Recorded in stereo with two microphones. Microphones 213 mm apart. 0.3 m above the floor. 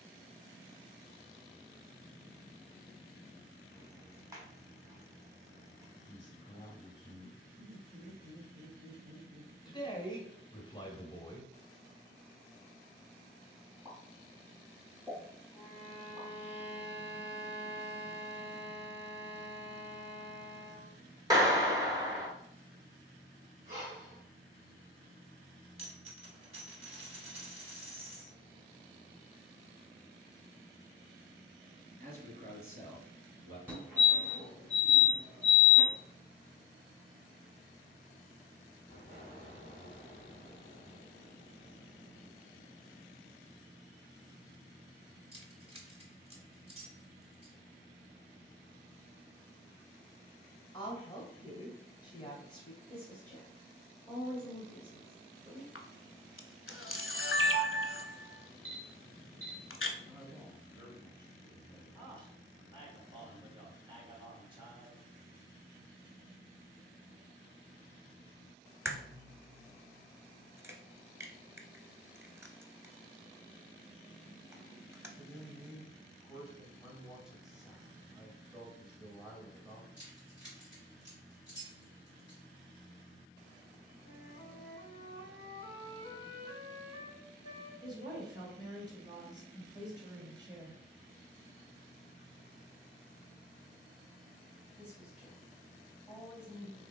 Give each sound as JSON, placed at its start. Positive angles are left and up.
{"t": 3.7, "sound": "ticking", "side_deg": -15, "distance_m": 1.0}
{"t": 6.0, "sound": "a man speaking", "side_deg": 20, "distance_m": 1.0}
{"t": 7.6, "sound": "laughter", "side_deg": -30, "distance_m": 1.0}
{"t": 9.7, "sound": "a man speaking", "side_deg": 20, "distance_m": 0.9}
{"t": 13.8, "sound": "a pop", "side_deg": -10, "distance_m": 1.8}
{"t": 15.6, "sound": "a violin", "side_deg": -5, "distance_m": 1.6}
{"t": 21.3, "sound": "a clap", "side_deg": -20, "distance_m": 0.9}
{"t": 23.7, "sound": "breathing", "side_deg": -45, "distance_m": 1.5}
{"t": 25.8, "sound": "a dropped coin", "side_deg": -80, "distance_m": 1.5}
{"t": 32.0, "sound": "a man speaking", "side_deg": -50, "distance_m": 1.7}
{"t": 33.7, "sound": "a fire alarm", "side_deg": -10, "distance_m": 1.9}
{"t": 38.9, "sound": "an explosion", "side_deg": -55, "distance_m": 2.0}
{"t": 45.3, "sound": "keys jangling", "side_deg": -30, "distance_m": 0.9}
{"t": 50.7, "sound": "a woman speaking", "side_deg": 20, "distance_m": 1.1}
{"t": 52.9, "sound": "a woman speaking", "side_deg": -25, "distance_m": 1.4}
{"t": 55.8, "sound": "a camera shutter", "side_deg": 80, "distance_m": 0.6}
{"t": 60.1, "sound": "a man speaking", "side_deg": -20, "distance_m": 0.9}
{"t": 62.0, "sound": "a man speaking", "side_deg": -20, "distance_m": 1.7}
{"t": 68.8, "sound": "a crack", "side_deg": -15, "distance_m": 0.6}
{"t": 75.2, "sound": "a man speaking", "side_deg": -5, "distance_m": 1.0}
{"t": 80.0, "sound": "keys jangling", "side_deg": -60, "distance_m": 2.0}
{"t": 84.0, "sound": "a flute", "side_deg": 25, "distance_m": 0.8}
{"t": 87.8, "sound": "a woman speaking", "side_deg": -20, "distance_m": 1.2}
{"t": 94.8, "sound": "a woman speaking", "side_deg": -5, "distance_m": 1.8}